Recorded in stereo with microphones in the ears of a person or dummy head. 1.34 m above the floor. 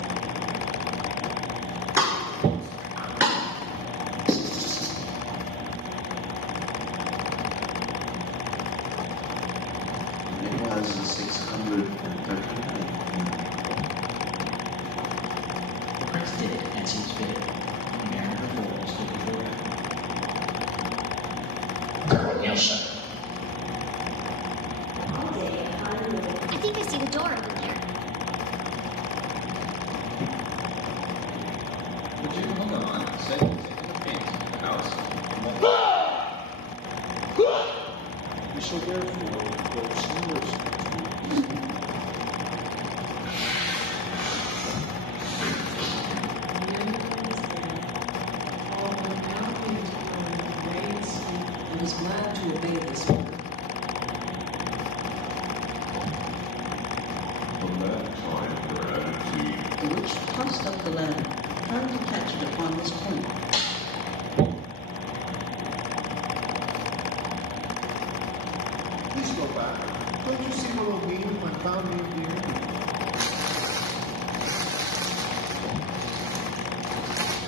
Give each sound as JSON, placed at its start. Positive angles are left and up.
{"t": 2.0, "sound": "a pop", "side_deg": -20, "distance_m": 5.0}
{"t": 4.3, "sound": "writing", "side_deg": -5, "distance_m": 1.6}
{"t": 10.3, "sound": "a man speaking", "side_deg": 20, "distance_m": 2.0}
{"t": 16.0, "sound": "a man speaking", "side_deg": 50, "distance_m": 1.9}
{"t": 22.0, "sound": "a man speaking", "side_deg": -5, "distance_m": 4.0}
{"t": 25.1, "sound": "a woman speaking", "side_deg": -35, "distance_m": 3.0}
{"t": 26.5, "sound": "a woman speaking", "side_deg": -30, "distance_m": 0.6}
{"t": 32.2, "sound": "a man speaking", "side_deg": 45, "distance_m": 2.0}
{"t": 35.6, "sound": "a scream", "side_deg": 25, "distance_m": 0.8}
{"t": 38.5, "sound": "a man speaking", "side_deg": -5, "distance_m": 1.1}
{"t": 41.2, "sound": "a whoosh", "side_deg": -70, "distance_m": 0.9}
{"t": 43.2, "sound": "a cupboard door", "side_deg": 0, "distance_m": 4.5}
{"t": 46.6, "sound": "a woman speaking", "side_deg": -60, "distance_m": 3.5}
{"t": 51.7, "sound": "a woman speaking", "side_deg": -50, "distance_m": 2.5}
{"t": 57.6, "sound": "a man speaking", "side_deg": 65, "distance_m": 1.8}
{"t": 59.8, "sound": "a woman speaking", "side_deg": 25, "distance_m": 2.0}
{"t": 63.5, "sound": "a snare drum", "side_deg": 50, "distance_m": 3.0}
{"t": 69.1, "sound": "a man speaking", "side_deg": -50, "distance_m": 1.4}
{"t": 73.2, "sound": "crumpling", "side_deg": -25, "distance_m": 0.7}